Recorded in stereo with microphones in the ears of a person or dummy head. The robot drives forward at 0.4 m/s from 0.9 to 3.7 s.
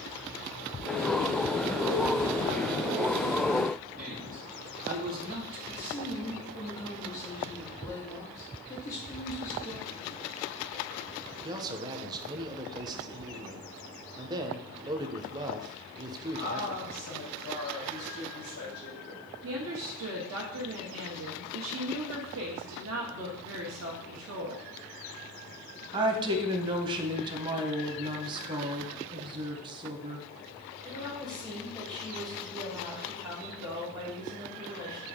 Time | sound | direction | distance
4.0 | a man speaking | 45° right (ahead or behind) | 2 m
5.7 | a woman speaking | 20° left (ahead or behind) | 3 m
11.4 | a man speaking | 20° right (ahead or behind) | 0.7 m
16.3 | a woman speaking | 70° left (ahead or behind) | 4 m
19.4 | a woman speaking | 70° right (ahead or behind) | 1.3 m
25.9 | a woman speaking | 25° right (ahead or behind) | 0.9 m
30.9 | a woman speaking | 20° right (ahead or behind) | 2 m